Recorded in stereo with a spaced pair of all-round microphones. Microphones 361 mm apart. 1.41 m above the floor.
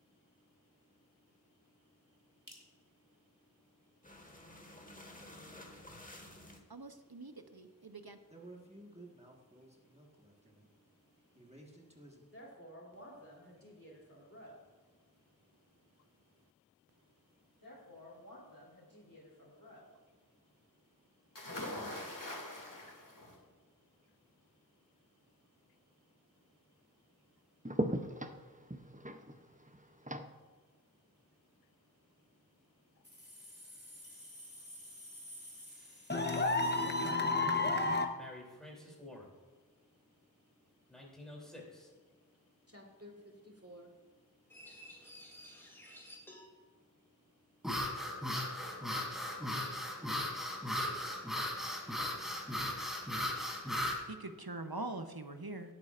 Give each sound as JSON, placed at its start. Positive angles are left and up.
{"t": 2.5, "sound": "dripping", "side_deg": -60, "distance_m": 1.9}
{"t": 4.0, "sound": "breathing", "side_deg": 20, "distance_m": 1.2}
{"t": 6.7, "sound": "a woman speaking", "side_deg": -80, "distance_m": 0.8}
{"t": 8.3, "sound": "a man speaking", "side_deg": -15, "distance_m": 1.5}
{"t": 12.3, "sound": "a woman speaking", "side_deg": 40, "distance_m": 3.0}
{"t": 17.6, "sound": "a woman speaking", "side_deg": 70, "distance_m": 3.0}
{"t": 21.4, "sound": "a splash", "side_deg": 60, "distance_m": 2.5}
{"t": 27.6, "sound": "a crack", "side_deg": -20, "distance_m": 0.6}
{"t": 33.0, "sound": "keys jangling", "side_deg": -40, "distance_m": 2.5}
{"t": 36.1, "sound": "a clap", "side_deg": 30, "distance_m": 0.8}
{"t": 38.2, "sound": "a man speaking", "side_deg": 0, "distance_m": 3.0}
{"t": 42.7, "sound": "a woman speaking", "side_deg": -40, "distance_m": 1.8}
{"t": 44.5, "sound": "a bird", "side_deg": 5, "distance_m": 2.0}
{"t": 46.3, "sound": "a cowbell", "side_deg": 5, "distance_m": 2.0}
{"t": 47.6, "sound": "breathing", "side_deg": 0, "distance_m": 2.0}
{"t": 54.1, "sound": "a woman speaking", "side_deg": -80, "distance_m": 0.8}